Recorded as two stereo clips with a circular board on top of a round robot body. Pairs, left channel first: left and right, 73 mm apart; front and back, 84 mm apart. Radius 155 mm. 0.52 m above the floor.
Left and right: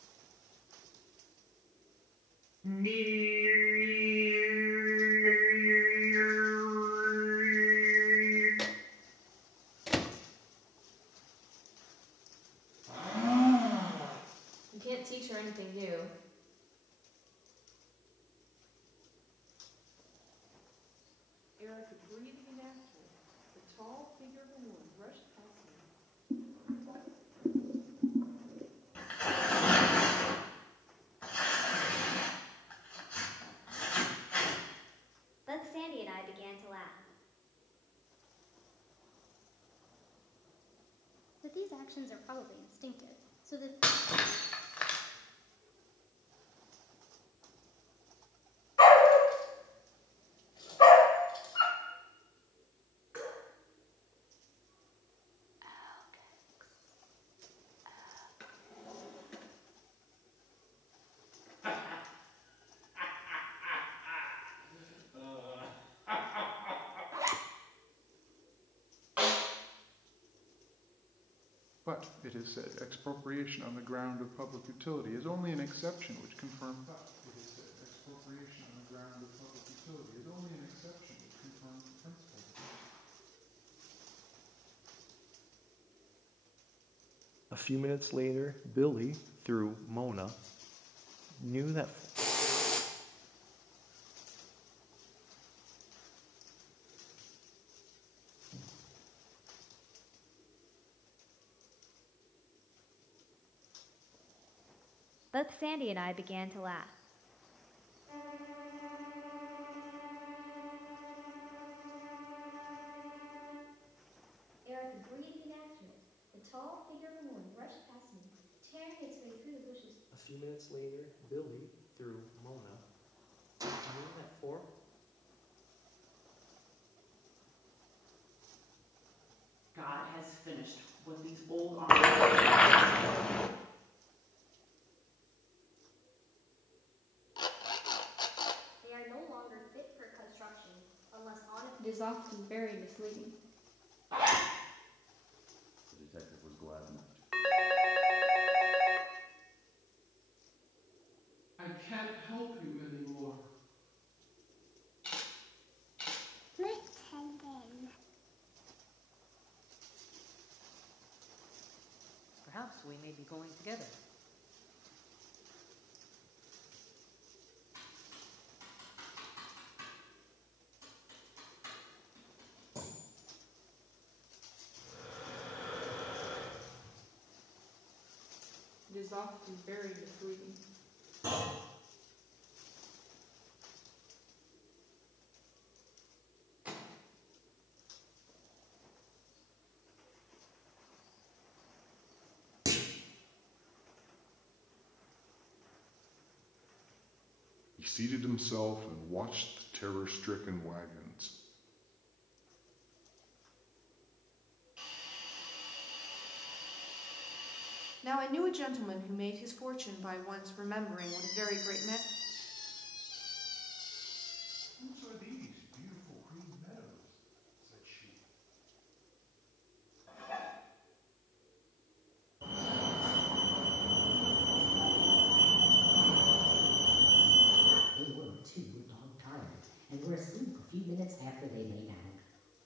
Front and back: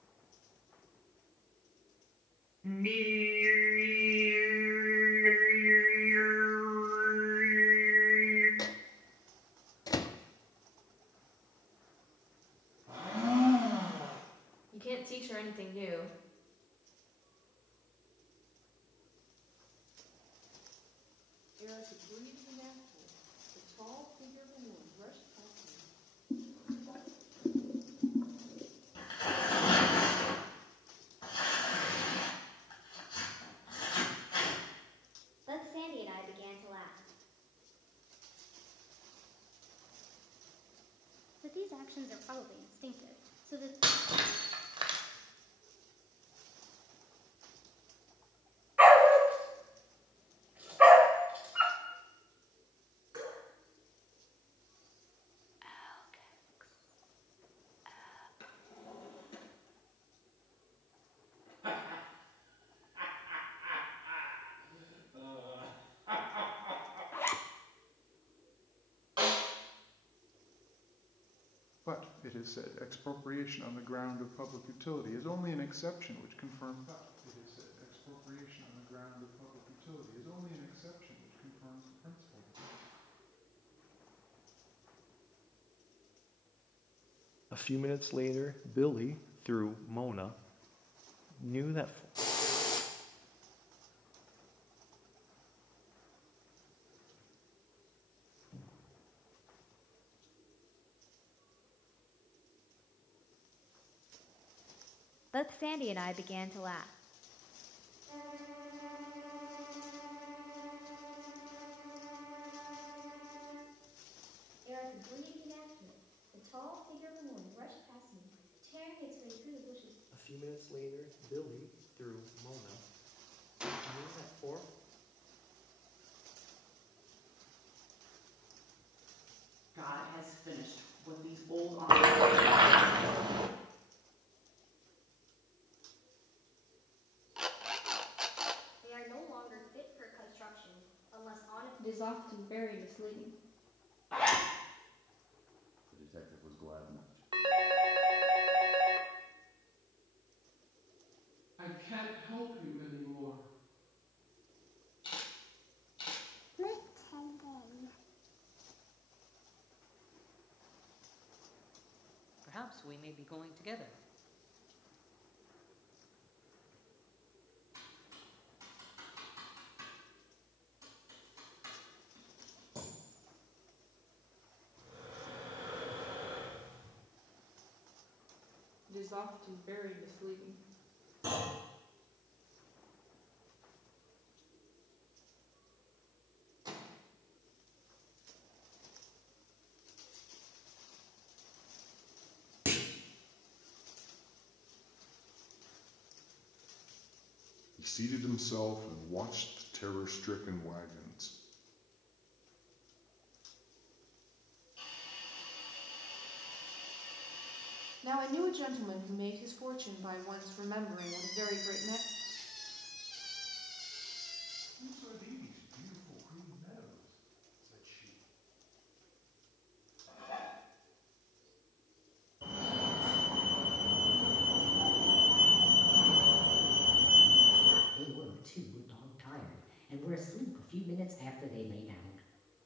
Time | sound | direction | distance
2.6 | singing | 110° right | 3 m
8.6 | a microwave | straight ahead | 0.8 m
12.9 | a blender | 140° right | 5.5 m
14.7 | a woman speaking | 70° right | 2.5 m
21.6 | a woman speaking | 150° right | 2 m
26.3 | boiling | 75° right | 1.1 m
28.9 | tearing paper | 20° left | 2.5 m
35.5 | a woman speaking | 170° right | 2 m
41.4 | a woman speaking | 120° left | 1.3 m
43.8 | breaking glass | 165° left | 1.1 m
48.8 | a dog barking | 110° left | 1.2 m
53.1 | dripping | 155° right | 7.5 m
55.6 | whispering | 80° right | 1.2 m
58.4 | a drawer | 10° left | 3.5 m
61.6 | laughter | 165° right | 7 m
67.1 | a zipper | 55° right | 1.1 m
69.2 | a snare drum | 160° right | 4.5 m
71.9 | a man speaking | 35° right | 1.2 m
76.9 | a man speaking | 120° right | 4 m
82.5 | a gunshot | 165° left | 5 m
87.5 | a man speaking | 55° right | 0.7 m
92.2 | a hiss | 15° left | 1.9 m
98.5 | a cupboard door | 20° left | 2 m
105.3 | a woman speaking | 50° right | 0.6 m
108.1 | a violin | 135° right | 6.5 m
114.7 | a woman speaking | 135° right | 4 m
120.1 | a man speaking | 60° left | 1.9 m
123.6 | a gunshot | 105° right | 1.1 m
129.7 | a woman speaking | 145° right | 6.5 m
131.9 | a splash | 165° left | 1.1 m
137.4 | an alarm clock | 95° left | 0.6 m
138.8 | a woman speaking | 55° right | 5 m
141.8 | a woman speaking | 5° right | 1.6 m
144.1 | a zipper | 75° right | 4 m
145.9 | a man speaking | 160° right | 1.3 m
147.3 | a phone ringing | 175° right | 1.1 m
151.6 | a woman speaking | 175° right | 6.5 m
155.0 | a camera shutter | 15° left | 2 m
156.6 | a child speaking | 10° left | 0.6 m
162.4 | a man speaking | 80° left | 1.3 m
167.7 | typing on a keyboard | 135° right | 6.5 m
172.8 | a dropped coin | 140° right | 5.5 m
174.8 | breathing | 170° left | 5 m
178.9 | a woman speaking | 140° right | 2.5 m
181.2 | a clunk | 135° right | 6 m
186.7 | a microwave | 155° right | 1.9 m
192.7 | a clunk | 120° right | 1.2 m
197.8 | a man speaking | 25° right | 1.5 m
204.8 | a hiss | 15° right | 3 m
208.0 | a woman speaking | 170° right | 1.4 m
211.0 | a squeak | 90° left | 0.5 m
214.8 | a man speaking | 150° right | 6.5 m
220.1 | dishes clattering | 25° left | 2.5 m
222.4 | a fire alarm | 130° right | 3.5 m
227.9 | a man speaking | 80° right | 3 m